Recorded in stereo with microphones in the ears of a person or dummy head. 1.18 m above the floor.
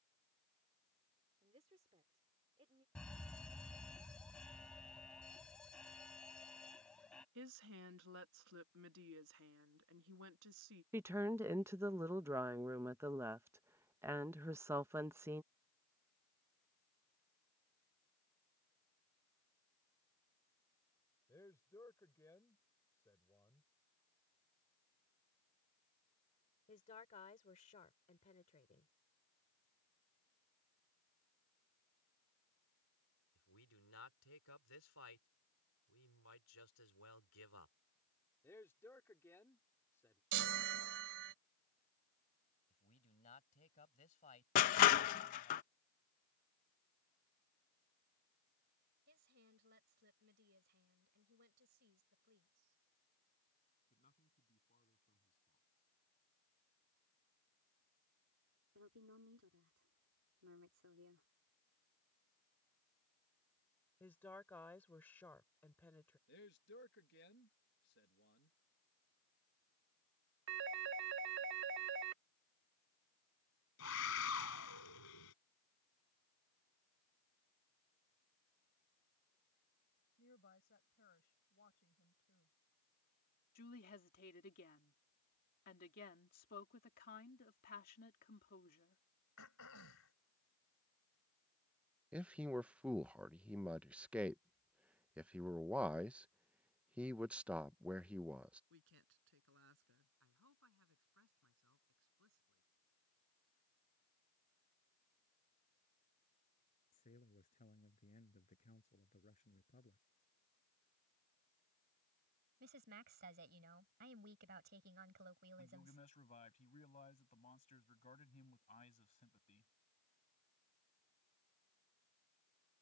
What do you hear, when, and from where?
1.4 s a woman speaking: 25° right (ahead or behind)
3.0 s an alarm: 5° left (ahead or behind)
7.3 s a woman speaking: 65° right (ahead or behind)
10.9 s a woman speaking: 10° right (ahead or behind)
21.3 s a man speaking: 15° left (ahead or behind)
26.7 s a woman speaking: 30° left (ahead or behind)
33.4 s a man speaking: 75° left (ahead or behind)
38.4 s a man speaking: 15° left (ahead or behind)
40.3 s a chime: 70° right (ahead or behind)
42.7 s a man speaking: 40° left (ahead or behind)
44.5 s crushing: 45° left (ahead or behind)
49.1 s a woman speaking: 60° right (ahead or behind)
53.9 s a man speaking: 45° left (ahead or behind)
58.8 s a woman speaking: 65° right (ahead or behind)
64.0 s a woman speaking: 10° left (ahead or behind)
66.3 s a man speaking: 60° left (ahead or behind)
70.5 s a phone ringing: 60° right (ahead or behind)
73.8 s a scream: 75° left (ahead or behind)
80.2 s a woman speaking: 50° left (ahead or behind)
83.5 s a woman speaking: 45° left (ahead or behind)
89.4 s throat clearing: 80° left
92.1 s a man speaking: 10° right (ahead or behind)
98.7 s a woman speaking: 70° right (ahead or behind)
100.2 s a man speaking: 90° right
106.9 s a man speaking: 35° left (ahead or behind)
112.6 s a woman speaking: 50° right (ahead or behind)
115.6 s a man speaking: 30° left (ahead or behind)